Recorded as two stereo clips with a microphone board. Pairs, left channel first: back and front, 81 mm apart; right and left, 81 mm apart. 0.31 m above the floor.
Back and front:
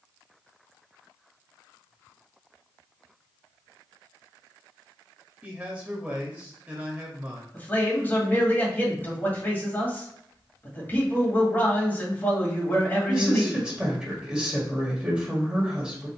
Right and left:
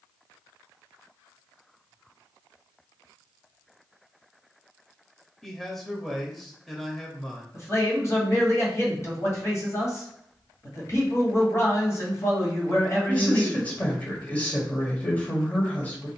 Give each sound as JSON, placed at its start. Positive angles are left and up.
{"t": 5.4, "sound": "a man speaking", "azimuth_deg": -15, "distance_m": 1.0}
{"t": 7.5, "sound": "a man speaking", "azimuth_deg": -125, "distance_m": 1.9}
{"t": 13.1, "sound": "a woman speaking", "azimuth_deg": -55, "distance_m": 1.4}